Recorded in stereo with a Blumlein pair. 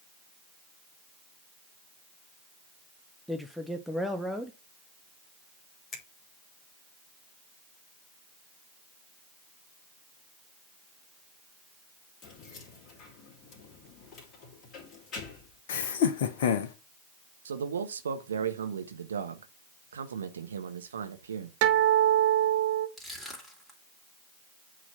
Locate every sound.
3.3 s a man speaking: straight ahead, 0.7 m
5.9 s a finger snap: 25° left, 1.3 m
12.2 s keys jangling: 30° left, 2.5 m
15.7 s laughter: 55° left, 0.9 m
17.4 s a man speaking: 70° right, 1.0 m
21.6 s a guitar: 45° right, 1.5 m
23.0 s crushing: 5° left, 2.5 m